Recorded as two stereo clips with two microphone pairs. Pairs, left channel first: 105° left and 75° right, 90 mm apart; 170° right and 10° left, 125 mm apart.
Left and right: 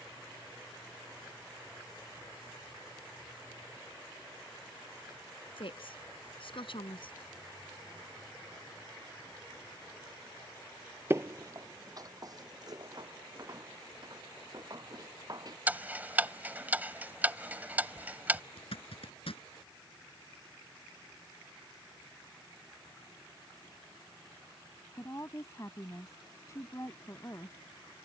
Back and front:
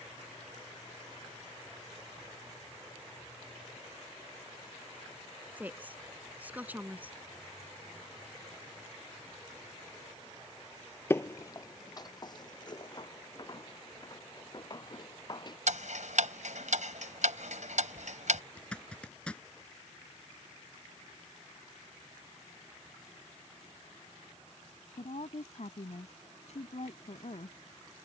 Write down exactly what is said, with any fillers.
Six. Scotch on. But all this happiness, too bright for earth,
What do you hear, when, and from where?
5.6 s a woman speaking: 85° left
11.1 s footsteps: 110° right; by 15.6 s 115° right
15.7 s ticking: straight ahead
18.6 s a zipper: 110° left
25.0 s a woman speaking: 165° left